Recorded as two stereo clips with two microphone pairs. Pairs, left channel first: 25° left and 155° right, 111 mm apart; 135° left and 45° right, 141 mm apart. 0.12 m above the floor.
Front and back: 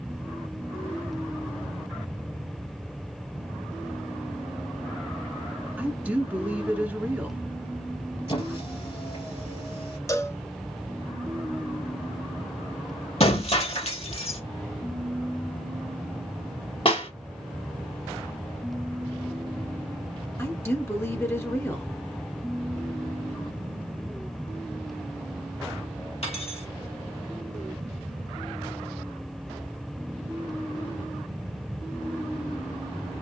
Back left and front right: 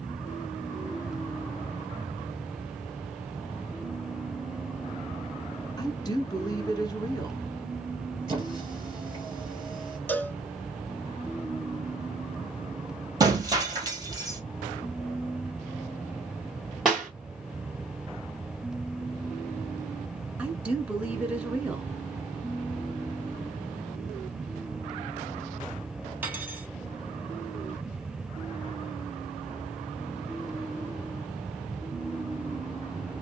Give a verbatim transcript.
I do believe it is real. I do believe it is real.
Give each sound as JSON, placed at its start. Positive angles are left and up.
{"t": 5.8, "sound": "a woman speaking", "azimuth_deg": 140, "distance_m": 1.2}
{"t": 8.3, "sound": "a squeak", "azimuth_deg": 5, "distance_m": 1.7}
{"t": 10.1, "sound": "a cowbell", "azimuth_deg": 65, "distance_m": 0.7}
{"t": 13.2, "sound": "breaking glass", "azimuth_deg": 15, "distance_m": 2.0}
{"t": 16.9, "sound": "a clap", "azimuth_deg": 40, "distance_m": 2.0}
{"t": 20.4, "sound": "a woman speaking", "azimuth_deg": 15, "distance_m": 1.3}
{"t": 26.2, "sound": "cutlery clinking", "azimuth_deg": 30, "distance_m": 1.6}